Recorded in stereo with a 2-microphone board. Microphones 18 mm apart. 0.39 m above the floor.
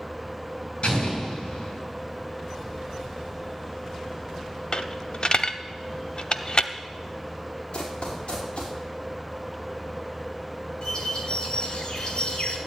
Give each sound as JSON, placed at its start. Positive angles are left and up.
{"t": 0.8, "sound": "an explosion", "side_deg": 75, "distance_m": 4.5}
{"t": 4.7, "sound": "a dropped coin", "side_deg": 55, "distance_m": 0.7}
{"t": 7.7, "sound": "running footsteps", "side_deg": 75, "distance_m": 4.0}
{"t": 10.8, "sound": "a bird", "side_deg": 65, "distance_m": 2.0}